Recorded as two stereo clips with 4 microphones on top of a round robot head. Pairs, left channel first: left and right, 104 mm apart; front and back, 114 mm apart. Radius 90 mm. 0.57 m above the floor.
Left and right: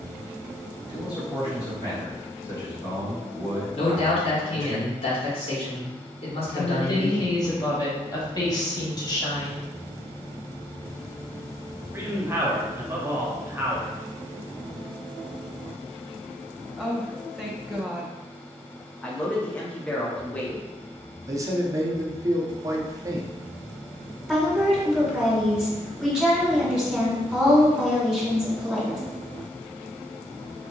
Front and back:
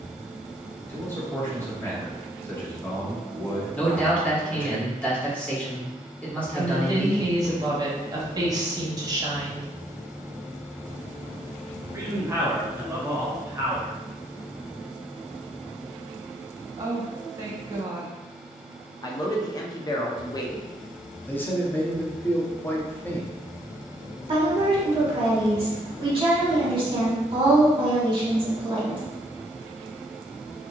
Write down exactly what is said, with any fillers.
Tools are portions of matter, such as bone, wood, No rock, doubt that came in, tree. that vexation. It must have From the done thin indeed. haze above it, a face seemed to shine. Freedom and power, and above all, power. Oh, thank God. I loaded the empty barrel and waited. They said it made them feel quite faint. By number and proprieties, we generally understand all violations of politeness.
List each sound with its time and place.
0.9 s a man speaking: 60° left, 1.6 m
3.8 s a man speaking: 75° left, 1.8 m
6.5 s a woman speaking: 130° left, 1.3 m
11.9 s a man speaking: 135° right, 1.0 m
16.8 s a woman speaking: 175° right, 0.6 m
19.0 s a man speaking: 20° left, 0.7 m
21.3 s a man speaking: 65° right, 0.7 m
24.3 s a woman speaking: 175° right, 1.6 m